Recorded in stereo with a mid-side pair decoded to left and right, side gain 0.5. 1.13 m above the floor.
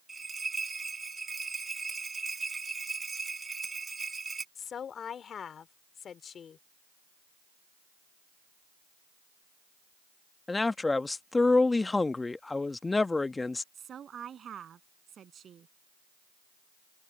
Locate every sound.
0.1 s a bell: 25° right
4.5 s a woman speaking: 45° left
10.5 s a man speaking: 20° left
13.7 s a woman speaking: 50° right